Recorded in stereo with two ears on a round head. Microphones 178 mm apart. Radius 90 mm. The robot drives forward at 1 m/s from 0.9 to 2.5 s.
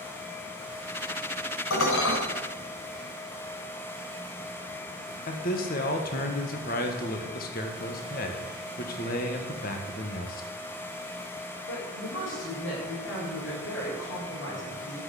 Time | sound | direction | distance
1.7 | dishes clattering | 80° left | 4.5 m
5.3 | a man speaking | 45° left (ahead or behind) | 1.7 m
11.7 | a woman speaking | 65° left (ahead or behind) | 7.5 m